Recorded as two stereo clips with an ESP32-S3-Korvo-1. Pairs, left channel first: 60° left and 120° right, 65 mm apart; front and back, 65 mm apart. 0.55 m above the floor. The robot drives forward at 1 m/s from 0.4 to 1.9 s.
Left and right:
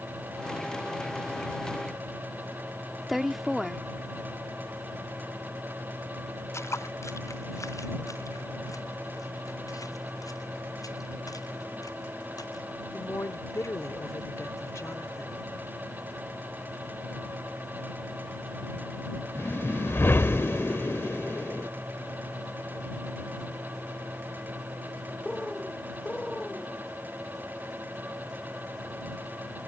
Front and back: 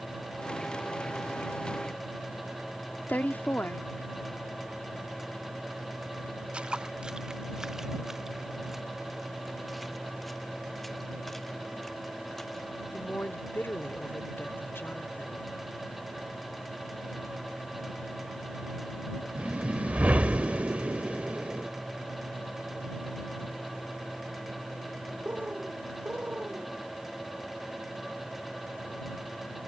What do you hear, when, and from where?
3.1 s a woman speaking: 35° right
6.5 s footsteps: 105° left; by 12.6 s 85° left
12.9 s a woman speaking: 45° left
19.4 s a whoosh: 115° left
25.2 s a bird: 130° left